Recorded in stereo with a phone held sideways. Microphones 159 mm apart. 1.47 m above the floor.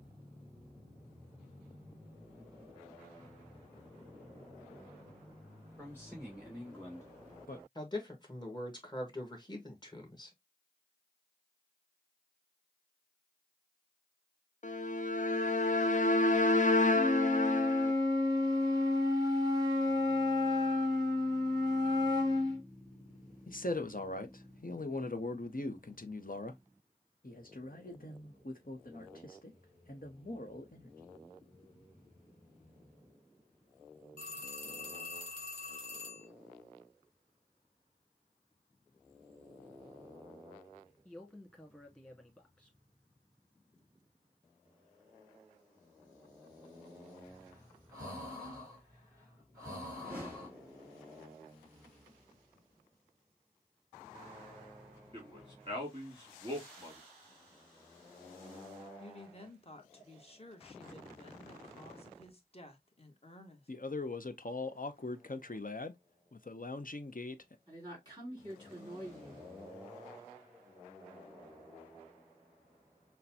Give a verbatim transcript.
From singing in England. But how different from the words carved over heathen tombs. He said it was all right. He only wanted a word with you, continued Laura. He has derided them with both an artistic and a moral energy. He opened the cover of the ebony box. It was Albie's wolf mother. Judy then thought to be sure she had been the cause of his death in earnest. The other was a tall, awkward country lad with a lounging gait. I did not come here to annoy you.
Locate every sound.
5.8 s a man speaking: 10° right (ahead or behind), 3 m; by 7.7 s 80° left, 0.8 m
7.8 s a man speaking: 30° left (ahead or behind), 1.3 m
14.6 s a violin: 50° left (ahead or behind), 0.7 m
16.9 s a flute: 25° right (ahead or behind), 3 m
23.5 s a man speaking: 60° left (ahead or behind), 0.8 m
27.2 s a man speaking: 65° left (ahead or behind), 0.9 m
34.2 s a phone ringing: 35° right (ahead or behind), 2.5 m
41.0 s a man speaking: 5° left (ahead or behind), 1.5 m
47.3 s breathing: 20° right (ahead or behind), 3.5 m
49.9 s a whoosh: 10° right (ahead or behind), 2.5 m
55.1 s a man speaking: 30° right (ahead or behind), 3 m
59.0 s a woman speaking: 40° left (ahead or behind), 1.2 m
63.7 s a man speaking: 60° left (ahead or behind), 0.6 m
67.7 s a woman speaking: 30° right (ahead or behind), 3.5 m